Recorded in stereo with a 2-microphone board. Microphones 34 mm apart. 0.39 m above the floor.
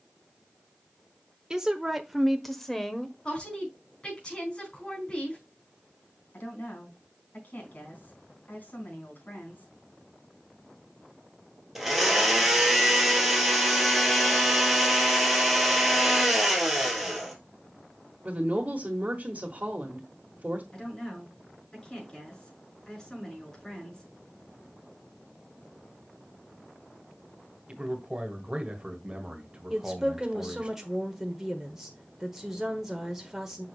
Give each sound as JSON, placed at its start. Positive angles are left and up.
{"t": 1.5, "sound": "a woman speaking", "side_deg": -15, "distance_m": 0.8}
{"t": 3.2, "sound": "a woman speaking", "side_deg": 25, "distance_m": 4.5}
{"t": 6.3, "sound": "a woman speaking", "side_deg": 60, "distance_m": 4.0}
{"t": 11.8, "sound": "a blender", "side_deg": -5, "distance_m": 2.0}
{"t": 18.2, "sound": "a woman speaking", "side_deg": -40, "distance_m": 1.4}
{"t": 20.7, "sound": "a woman speaking", "side_deg": 20, "distance_m": 5.5}
{"t": 27.7, "sound": "a man speaking", "side_deg": -30, "distance_m": 1.7}
{"t": 29.7, "sound": "a woman speaking", "side_deg": -10, "distance_m": 1.2}